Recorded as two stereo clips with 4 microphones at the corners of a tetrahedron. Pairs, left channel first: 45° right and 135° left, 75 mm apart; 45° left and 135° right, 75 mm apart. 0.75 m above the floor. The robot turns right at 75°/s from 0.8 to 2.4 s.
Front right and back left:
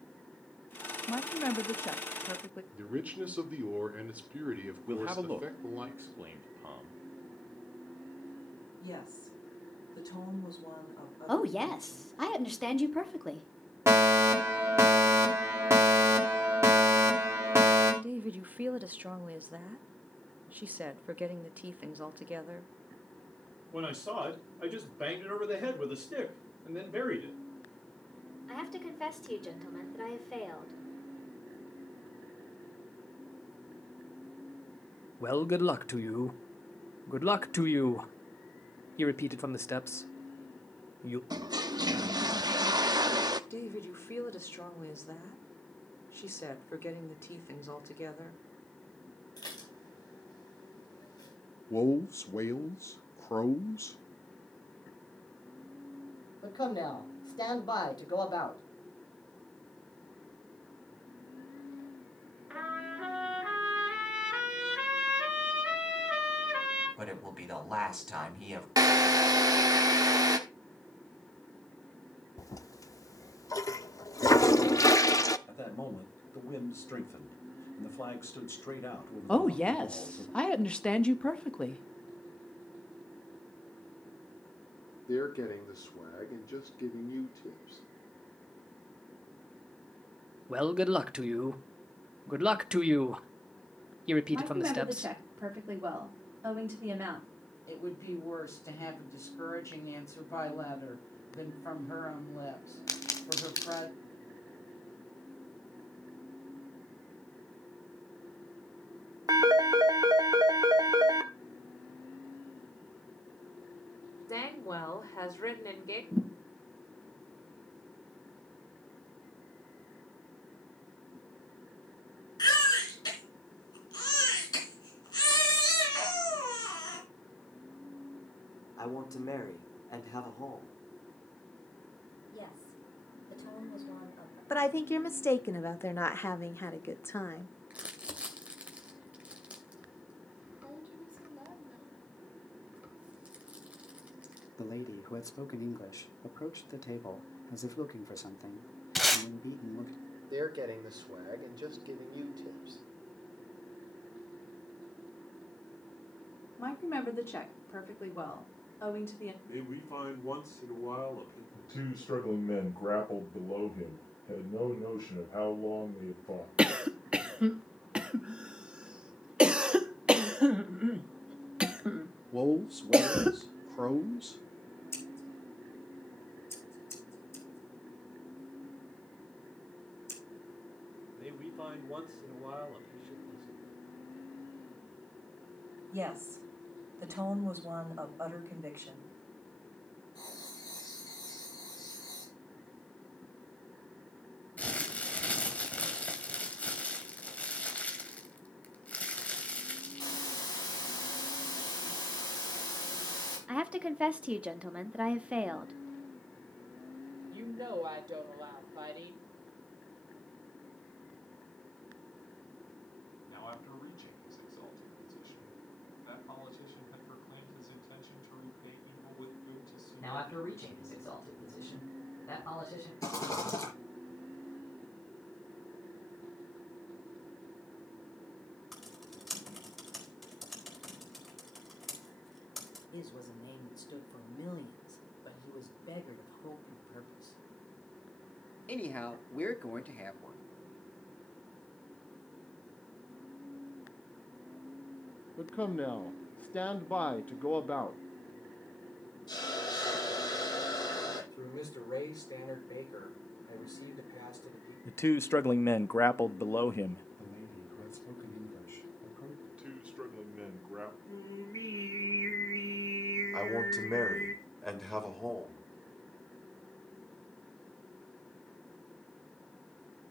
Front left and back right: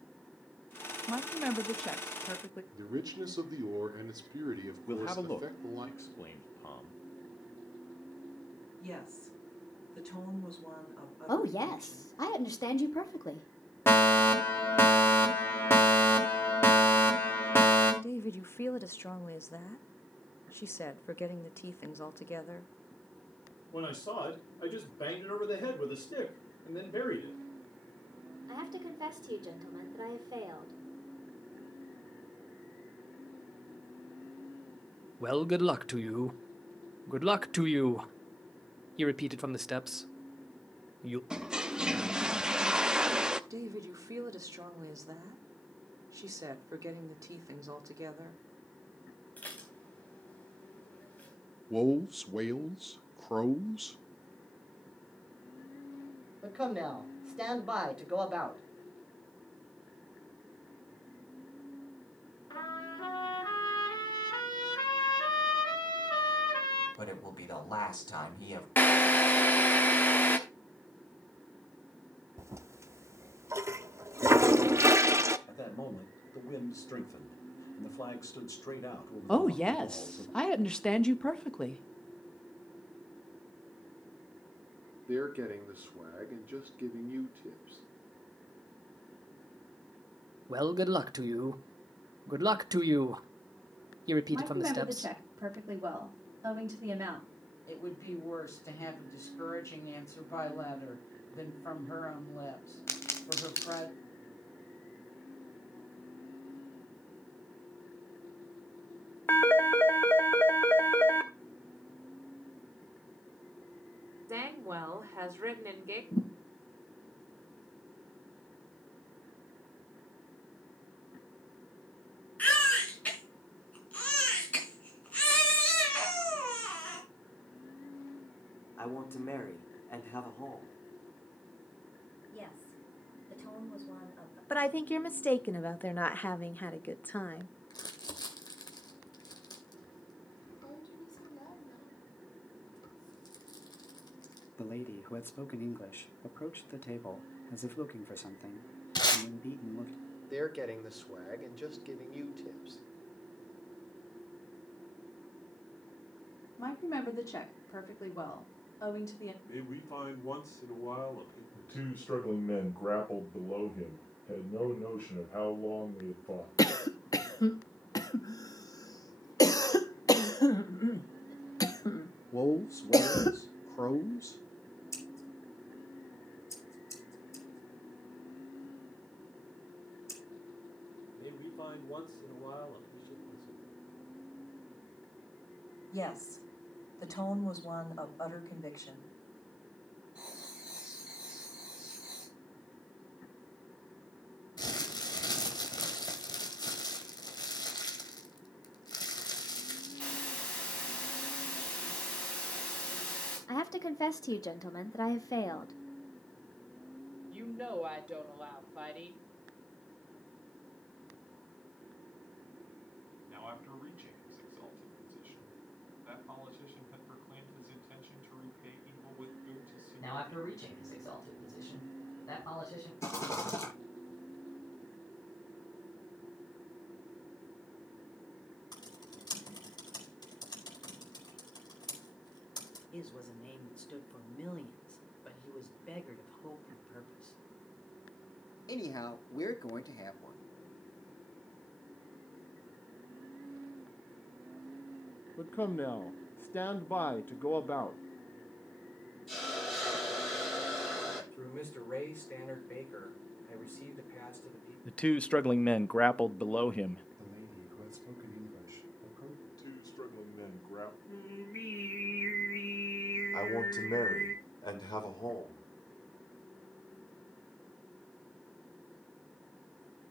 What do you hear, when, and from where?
1.1 s a woman speaking: 95° right, 0.9 m; by 2.6 s 5° left, 0.9 m
2.7 s a man speaking: 155° right, 1.7 m
4.9 s a man speaking: 85° left, 0.8 m
8.8 s a woman speaking: 35° right, 9 m
11.3 s a woman speaking: 40° left, 1.5 m
13.9 s a fire alarm: 90° left, 3 m
18.0 s a woman speaking: 80° left, 0.7 m
23.7 s a man speaking: 60° left, 3 m
28.5 s a woman speaking: 130° right, 2.5 m
35.2 s a man speaking: 50° right, 0.5 m
41.3 s a toilet flushing: 145° left, 0.6 m
43.5 s a woman speaking: 95° right, 1.6 m
49.4 s dishes clattering: 20° right, 4 m
51.7 s a man speaking: 45° right, 0.5 m
56.4 s a man speaking: 55° right, 3 m
62.5 s a trumpet: 60° left, 3 m
67.0 s a man speaking: 50° left, 4 m
68.8 s a drill: 105° left, 1.1 m
72.4 s a toilet flushing: 85° right, 0.5 m
75.5 s a man speaking: 5° left, 3 m
79.3 s a woman speaking: 5° right, 0.9 m
85.1 s a man speaking: 75° right, 1.4 m
90.5 s a man speaking: 150° right, 0.8 m
94.3 s a woman speaking: 170° right, 1.9 m
97.7 s a woman speaking: straight ahead, 4.5 m
102.9 s a pop: 5° right, 1.9 m
109.3 s a phone ringing: 105° left, 1.1 m
114.3 s a woman speaking: 85° right, 2.0 m
116.1 s a thud: 40° left, 3.5 m
122.4 s a baby crying: 25° right, 5 m
128.8 s a man speaking: 15° right, 1.8 m
132.3 s a woman speaking: 25° right, 10 m
134.5 s a woman speaking: 10° right, 0.8 m
137.7 s crumpling: 65° left, 2 m
144.6 s a man speaking: 10° right, 1.2 m
148.9 s tape being pulled: 45° left, 2 m
150.3 s a man speaking: 135° left, 2 m
156.6 s a woman speaking: 5° left, 1.9 m
159.4 s a man speaking: straight ahead, 5.5 m
161.5 s a man speaking: 20° right, 3 m
166.6 s a cough: 60° left, 0.8 m
172.3 s a man speaking: 50° left, 0.7 m
174.9 s scissors: 5° left, 2.5 m
181.2 s a man speaking: 55° left, 3 m
185.9 s a woman speaking: 80° left, 4.5 m
190.2 s writing: 60° right, 5 m
194.6 s crumpling: 25° left, 1.7 m
200.0 s a hiss: 30° right, 5 m
203.5 s a woman speaking: 65° left, 0.9 m
207.3 s a woman speaking: 150° left, 2.5 m
213.3 s a man speaking: 65° right, 5 m
220.0 s a man speaking: 5° left, 5.5 m
223.0 s a rattle: 5° right, 5.5 m
228.7 s typing on a keyboard: 45° left, 4.5 m
232.9 s a man speaking: 30° right, 3 m
238.7 s a man speaking: 20° left, 1.3 m
245.4 s a man speaking: 10° left, 0.7 m
249.3 s a hiss: 45° right, 9 m
251.3 s a man speaking: 20° right, 10 m
254.8 s a man speaking: 20° right, 0.5 m
257.2 s a man speaking: 95° right, 3.5 m
259.4 s a man speaking: 65° left, 2 m
261.1 s singing: 5° right, 7.5 m
263.3 s a man speaking: 40° left, 3 m